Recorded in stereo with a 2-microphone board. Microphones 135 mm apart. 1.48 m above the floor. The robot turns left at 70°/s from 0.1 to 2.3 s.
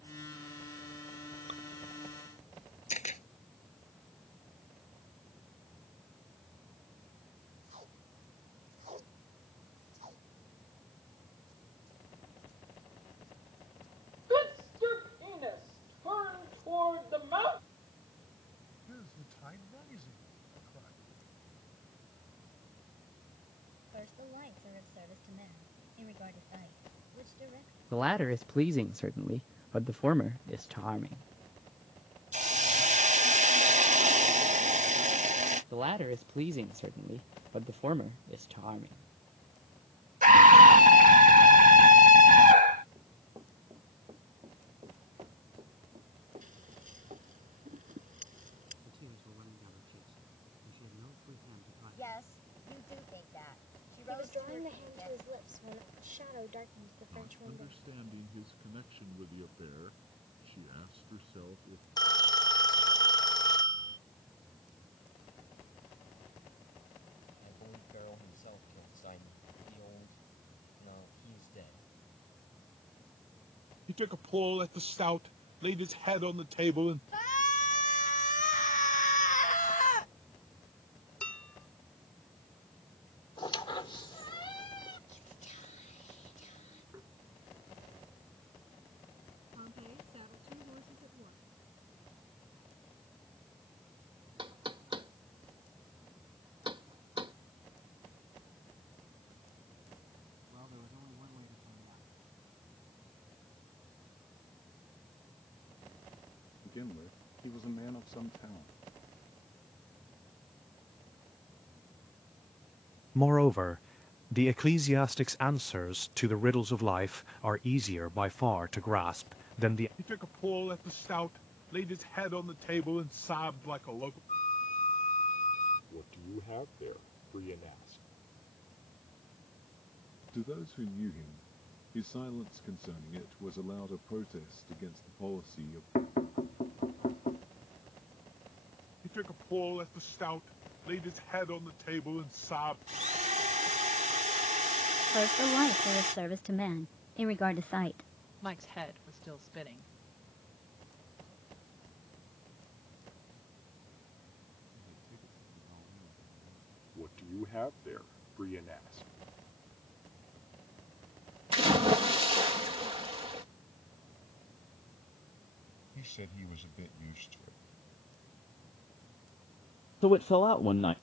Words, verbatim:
The latter is pleasing, certainly, but the former is charming. The latter is pleasing, certainly, but the former is charming. Yes, you do think that. She he was drawing the hand to his lips when a shadow darkened the French window. Understanding his connection with the affair, she asked herself if... I believe Farrell himself killed Simon. The old... No, he's dead. He took a pull at the stout, laid his head on the table, and... To begin with, he was a man of some talent. Moreover, the ecclesiastic's answers to the riddles of life are easier by far to grasp than the... He took a pull at the stout, laid his head on the table, and sobbed like a local... What do you have there? Brian asked. To those who knew him, his silence concerning it was a louder protest against the policy of... He took a pull at the stout, laid his head on the table, and sobbed. First the lights were of service to man, in regard to sight. Mike's head was still spinning. What do you have there? Brian asked. He said he was a bit used to it. So it fell out one night.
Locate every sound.
1.5 s dripping: 55° right (ahead or behind); by 1.6 s 60° right (ahead or behind)
2.9 s a camera shutter: 60° left (ahead or behind)
7.7 s tape being pulled: 60° right (ahead or behind)
14.3 s a shout: 30° right (ahead or behind)
18.9 s a man speaking: 5° left (ahead or behind)
23.9 s a woman speaking: 85° right
27.9 s a man speaking: 5° right (ahead or behind)
32.3 s a hiss: 60° right (ahead or behind)
35.7 s a man speaking: 50° right (ahead or behind)
40.2 s a scream: 75° right (ahead or behind)
43.0 s running footsteps: 30° right (ahead or behind); by 47.3 s 55° right (ahead or behind)
46.4 s scissors: 70° right (ahead or behind)
48.9 s a man speaking: 35° right (ahead or behind)
52.0 s a woman speaking: 20° left (ahead or behind)
54.1 s a woman speaking: 75° right (ahead or behind)
57.1 s a man speaking: 45° right (ahead or behind)
62.0 s a phone ringing: 30° left (ahead or behind)
67.4 s a man speaking: 75° left (ahead or behind)
73.9 s a man speaking: 45° right (ahead or behind)
77.1 s a shout: 70° left (ahead or behind)
81.2 s dishes clattering: 10° left (ahead or behind)
83.4 s a squeak: 35° left (ahead or behind)
85.1 s whispering: 65° left (ahead or behind)
86.9 s tapping: 25° right (ahead or behind)
89.5 s a woman speaking: 50° right (ahead or behind)
94.4 s knocking: 40° right (ahead or behind)
100.5 s a man speaking: 40° right (ahead or behind)
106.6 s a man speaking: 35° left (ahead or behind)
113.2 s a man speaking: centre (ahead or behind)
120.0 s a man speaking: 15° left (ahead or behind)
124.3 s a flute: 70° left (ahead or behind)
125.9 s a man speaking: 65° left (ahead or behind)
130.3 s a man speaking: 10° left (ahead or behind)
135.9 s knocking: 75° left (ahead or behind)
139.0 s a man speaking: 15° left (ahead or behind)
142.9 s a drill: 65° right (ahead or behind)
145.1 s a woman speaking: 10° left (ahead or behind)
148.4 s a woman speaking: 5° left (ahead or behind)
154.7 s a man speaking: 70° right (ahead or behind)
156.9 s a man speaking: 10° left (ahead or behind)
161.5 s a splash: 40° right (ahead or behind)
165.9 s a man speaking: 60° left (ahead or behind)
170.0 s a man speaking: 50° left (ahead or behind)